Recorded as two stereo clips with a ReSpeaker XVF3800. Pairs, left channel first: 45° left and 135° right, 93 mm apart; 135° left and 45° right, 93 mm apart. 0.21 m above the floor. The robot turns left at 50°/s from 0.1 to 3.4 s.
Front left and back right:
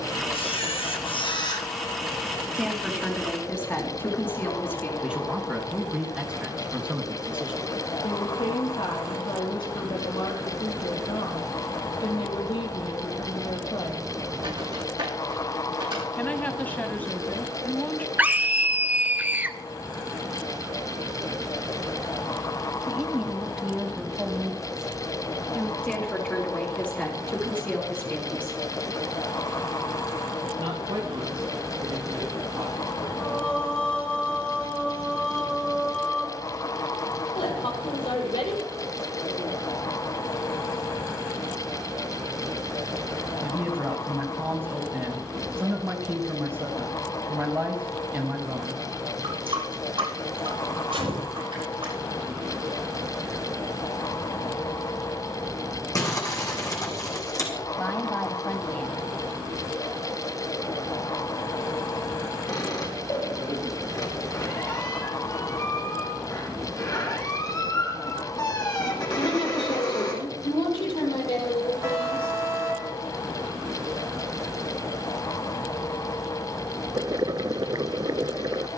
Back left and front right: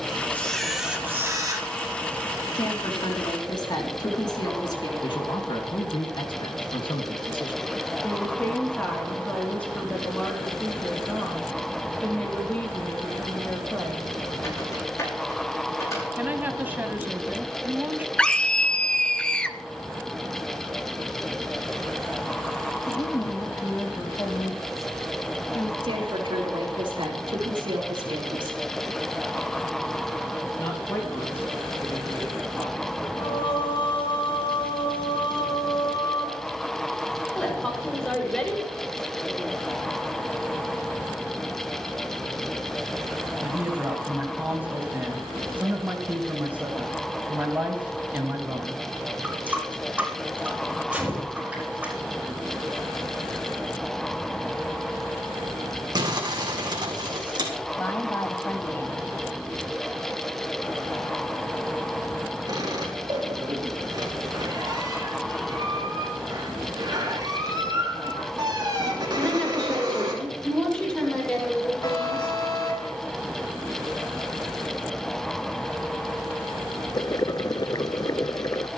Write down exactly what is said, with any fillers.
And for further interest, that frequency atmosphere. This will offer a three brief extracts from some of these decisions. In the same time, I wish to that the larger feature sound in the reasons for some their play. Can I have the shutters open, please? And for further interest, that to conceal his feelings. Not quite worse. Hello, Hopkins, are you ready? My head drops and my palms open. Some of my teeth for my supper, for my life and my love. Lying by the front gate. You want to turn my bed over, please?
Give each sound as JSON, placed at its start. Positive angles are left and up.
{"t": 0.3, "sound": "a camera shutter", "azimuth_deg": 65, "distance_m": 2.0}
{"t": 2.5, "sound": "a woman speaking", "azimuth_deg": 150, "distance_m": 3.0}
{"t": 5.0, "sound": "a man speaking", "azimuth_deg": 150, "distance_m": 2.5}
{"t": 8.0, "sound": "a woman speaking", "azimuth_deg": 60, "distance_m": 5.0}
{"t": 14.4, "sound": "a squeak", "azimuth_deg": -165, "distance_m": 7.0}
{"t": 16.2, "sound": "a woman speaking", "azimuth_deg": -5, "distance_m": 1.2}
{"t": 18.2, "sound": "a scream", "azimuth_deg": -165, "distance_m": 1.0}
{"t": 22.9, "sound": "a woman speaking", "azimuth_deg": 150, "distance_m": 1.2}
{"t": 25.8, "sound": "a woman speaking", "azimuth_deg": -30, "distance_m": 4.0}
{"t": 30.6, "sound": "a man speaking", "azimuth_deg": -160, "distance_m": 4.0}
{"t": 33.2, "sound": "singing", "azimuth_deg": 125, "distance_m": 3.5}
{"t": 37.4, "sound": "a woman speaking", "azimuth_deg": 55, "distance_m": 6.5}
{"t": 43.4, "sound": "a man speaking", "azimuth_deg": -95, "distance_m": 1.8}
{"t": 49.2, "sound": "a running tap", "azimuth_deg": -120, "distance_m": 7.0}
{"t": 50.9, "sound": "a gunshot", "azimuth_deg": -120, "distance_m": 7.0}
{"t": 56.0, "sound": "crumpling", "azimuth_deg": -5, "distance_m": 4.0}
{"t": 57.8, "sound": "a woman speaking", "azimuth_deg": 105, "distance_m": 1.1}
{"t": 62.5, "sound": "a squeak", "azimuth_deg": 0, "distance_m": 6.0}
{"t": 69.1, "sound": "a woman speaking", "azimuth_deg": 55, "distance_m": 8.0}
{"t": 71.8, "sound": "an alarm", "azimuth_deg": 170, "distance_m": 3.5}
{"t": 76.9, "sound": "boiling", "azimuth_deg": 180, "distance_m": 0.5}